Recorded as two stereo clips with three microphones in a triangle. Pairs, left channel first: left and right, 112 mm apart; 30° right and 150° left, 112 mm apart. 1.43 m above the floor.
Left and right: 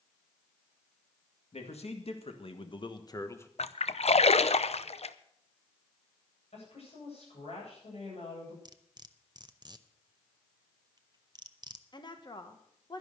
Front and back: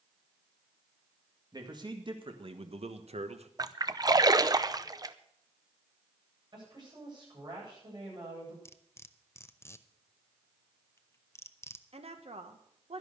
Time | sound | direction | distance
1.5 | a man speaking | 100° left | 2.0 m
3.6 | a splash | 100° left | 0.6 m
6.5 | a woman speaking | 100° left | 9 m
8.7 | cutlery clinking | 80° right | 0.7 m
11.9 | a woman speaking | 135° left | 1.6 m